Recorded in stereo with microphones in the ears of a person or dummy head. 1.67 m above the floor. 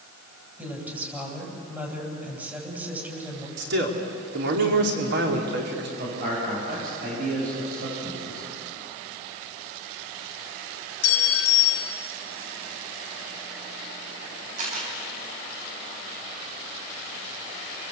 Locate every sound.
0.6 s a woman speaking: 15° right (ahead or behind), 8.5 m
3.6 s a man speaking: 60° right (ahead or behind), 4 m
6.0 s a man speaking: 60° right (ahead or behind), 8.5 m
11.0 s a clink: 55° left (ahead or behind), 1.5 m
14.6 s a camera shutter: 50° right (ahead or behind), 9 m